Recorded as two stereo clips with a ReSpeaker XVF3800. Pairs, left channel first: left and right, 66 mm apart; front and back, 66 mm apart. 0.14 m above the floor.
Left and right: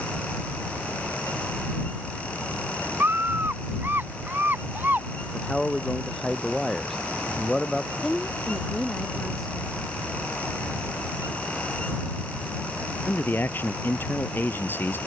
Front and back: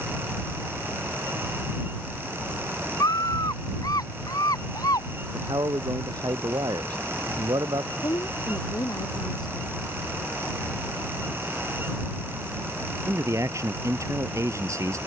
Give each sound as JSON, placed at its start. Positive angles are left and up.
{"t": 3.0, "sound": "a scream", "azimuth_deg": -30}
{"t": 5.3, "sound": "a man speaking", "azimuth_deg": 175}
{"t": 8.0, "sound": "a woman speaking", "azimuth_deg": 0}
{"t": 13.1, "sound": "a man speaking", "azimuth_deg": 145}